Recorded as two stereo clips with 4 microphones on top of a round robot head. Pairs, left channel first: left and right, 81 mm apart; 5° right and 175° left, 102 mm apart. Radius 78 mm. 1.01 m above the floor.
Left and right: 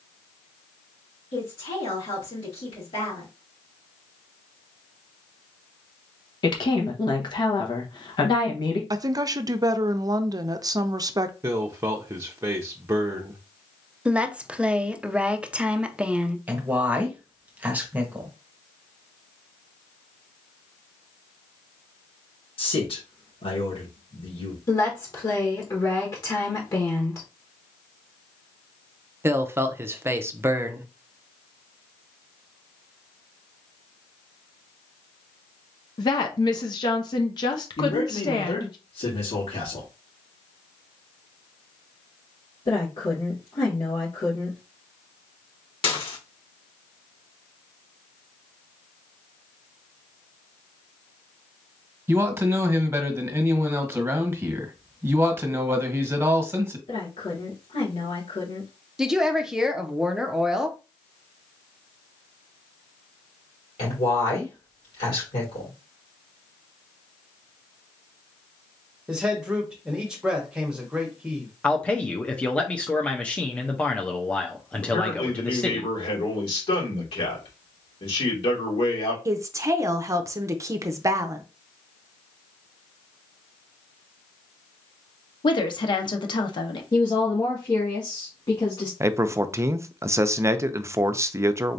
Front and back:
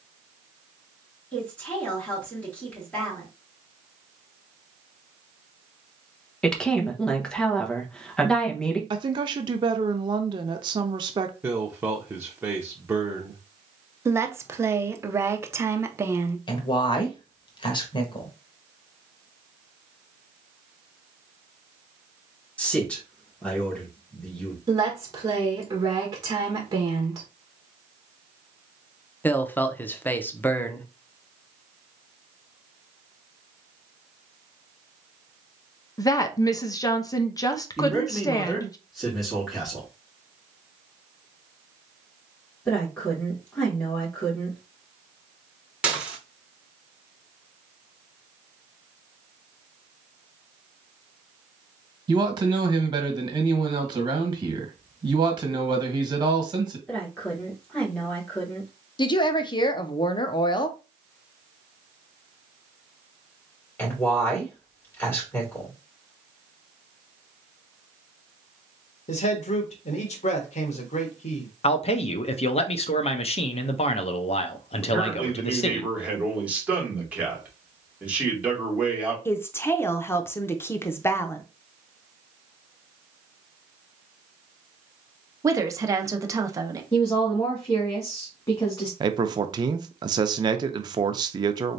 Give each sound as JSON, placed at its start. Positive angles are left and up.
{"t": 1.3, "sound": "a woman speaking", "azimuth_deg": 70, "distance_m": 2.5}
{"t": 6.4, "sound": "a woman speaking", "azimuth_deg": 75, "distance_m": 1.3}
{"t": 8.9, "sound": "a woman speaking", "azimuth_deg": -135, "distance_m": 0.6}
{"t": 11.4, "sound": "a man speaking", "azimuth_deg": -130, "distance_m": 0.6}
{"t": 14.1, "sound": "a woman speaking", "azimuth_deg": -155, "distance_m": 0.6}
{"t": 16.5, "sound": "a woman speaking", "azimuth_deg": -25, "distance_m": 1.1}
{"t": 22.6, "sound": "a man speaking", "azimuth_deg": 75, "distance_m": 2.0}
{"t": 24.7, "sound": "a woman speaking", "azimuth_deg": 125, "distance_m": 1.4}
{"t": 29.2, "sound": "a man speaking", "azimuth_deg": -60, "distance_m": 0.6}
{"t": 36.0, "sound": "a woman speaking", "azimuth_deg": 50, "distance_m": 0.7}
{"t": 37.8, "sound": "a man speaking", "azimuth_deg": 85, "distance_m": 2.5}
{"t": 42.6, "sound": "a woman speaking", "azimuth_deg": 70, "distance_m": 2.5}
{"t": 45.8, "sound": "dishes clattering", "azimuth_deg": 95, "distance_m": 2.0}
{"t": 52.1, "sound": "a man speaking", "azimuth_deg": -150, "distance_m": 1.3}
{"t": 56.9, "sound": "a woman speaking", "azimuth_deg": 75, "distance_m": 2.5}
{"t": 59.0, "sound": "a woman speaking", "azimuth_deg": -10, "distance_m": 0.7}
{"t": 63.8, "sound": "a woman speaking", "azimuth_deg": 65, "distance_m": 3.0}
{"t": 69.1, "sound": "a man speaking", "azimuth_deg": -10, "distance_m": 1.2}
{"t": 71.6, "sound": "a man speaking", "azimuth_deg": 10, "distance_m": 0.7}
{"t": 74.8, "sound": "a man speaking", "azimuth_deg": 100, "distance_m": 2.5}
{"t": 79.2, "sound": "a woman speaking", "azimuth_deg": -60, "distance_m": 0.6}
{"t": 85.4, "sound": "a woman speaking", "azimuth_deg": 115, "distance_m": 1.0}
{"t": 86.9, "sound": "a woman speaking", "azimuth_deg": 50, "distance_m": 1.5}
{"t": 89.0, "sound": "a man speaking", "azimuth_deg": -145, "distance_m": 0.6}